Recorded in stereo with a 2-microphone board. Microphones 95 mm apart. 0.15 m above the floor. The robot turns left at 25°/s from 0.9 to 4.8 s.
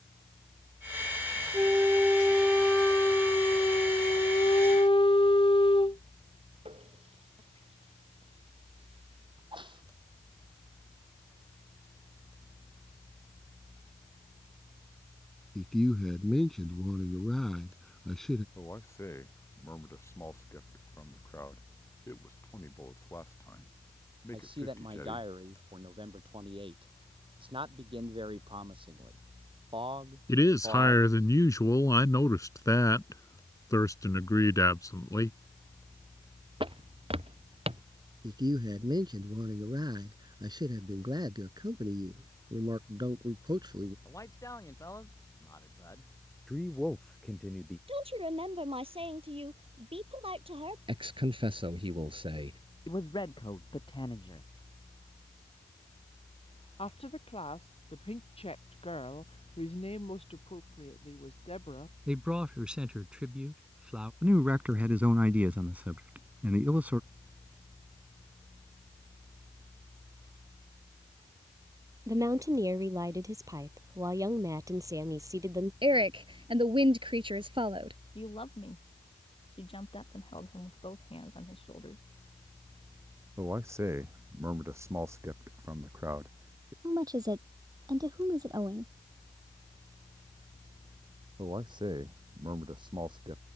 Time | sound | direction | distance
1.5 | a flute | 160° right | ?
6.7 | a running tap | 85° right | ?
9.4 | a crack | 55° right (ahead or behind) | ?
15.6 | a man speaking | 5° left (ahead or behind) | ?
18.6 | a man speaking | 30° left (ahead or behind) | ?
24.3 | a man speaking | 60° right (ahead or behind) | ?
30.3 | a man speaking | 35° left (ahead or behind) | ?
36.6 | footsteps | 60° right (ahead or behind) | ?
38.2 | a man speaking | 45° right (ahead or behind) | ?
44.0 | a man speaking | 35° left (ahead or behind) | ?
46.5 | a man speaking | 5° left (ahead or behind) | ?
47.9 | a woman speaking | 70° right (ahead or behind) | ?
50.9 | a man speaking | 60° right (ahead or behind) | ?
52.9 | a man speaking | 55° left (ahead or behind) | ?
56.8 | a woman speaking | 80° left | ?
62.1 | a man speaking | 10° right (ahead or behind) | ?
64.2 | a man speaking | 15° right (ahead or behind) | ?
72.1 | a woman speaking | 35° right (ahead or behind) | ?
75.8 | a woman speaking | 60° right (ahead or behind) | ?
78.2 | a woman speaking | 65° left (ahead or behind) | ?
83.4 | a man speaking | 30° right (ahead or behind) | ?
86.8 | a woman speaking | 40° right (ahead or behind) | ?
91.4 | a man speaking | 50° right (ahead or behind) | ?